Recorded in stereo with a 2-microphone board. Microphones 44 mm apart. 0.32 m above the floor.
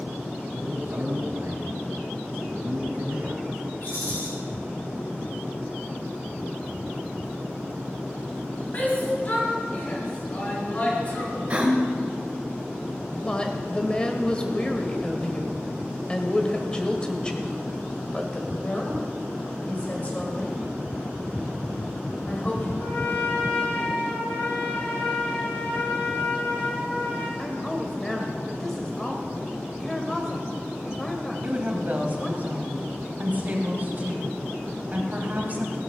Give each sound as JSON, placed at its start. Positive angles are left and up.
{"t": 0.5, "sound": "a man speaking", "side_deg": -60, "distance_m": 2.5}
{"t": 3.8, "sound": "a rattle", "side_deg": 55, "distance_m": 5.5}
{"t": 8.7, "sound": "a shout", "side_deg": 40, "distance_m": 4.0}
{"t": 11.5, "sound": "a gasp", "side_deg": -30, "distance_m": 1.5}
{"t": 13.2, "sound": "a woman speaking", "side_deg": 20, "distance_m": 1.3}
{"t": 18.6, "sound": "a woman speaking", "side_deg": 35, "distance_m": 1.8}
{"t": 22.8, "sound": "a trumpet", "side_deg": 60, "distance_m": 3.5}
{"t": 27.4, "sound": "a woman speaking", "side_deg": 15, "distance_m": 1.0}
{"t": 31.4, "sound": "a woman speaking", "side_deg": -40, "distance_m": 1.7}